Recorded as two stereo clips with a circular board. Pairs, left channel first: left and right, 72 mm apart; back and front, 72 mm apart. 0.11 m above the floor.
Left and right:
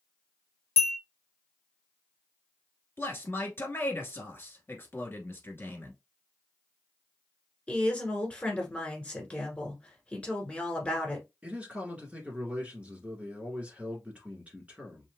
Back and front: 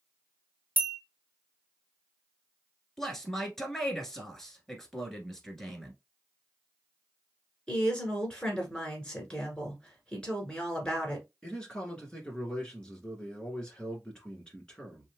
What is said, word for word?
"Bless my tomato sauce!" exploded Mister Damon. "He is an old friend of mine," said Gamble. "He told me all about it." It is common to think of relations as though they always held between two terms.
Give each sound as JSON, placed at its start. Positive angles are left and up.
{"t": 0.8, "sound": "a bell", "azimuth_deg": 45, "distance_m": 1.1}
{"t": 3.0, "sound": "a man speaking", "azimuth_deg": 100, "distance_m": 1.2}
{"t": 7.7, "sound": "a woman speaking", "azimuth_deg": 125, "distance_m": 1.5}
{"t": 11.4, "sound": "a man speaking", "azimuth_deg": -120, "distance_m": 1.4}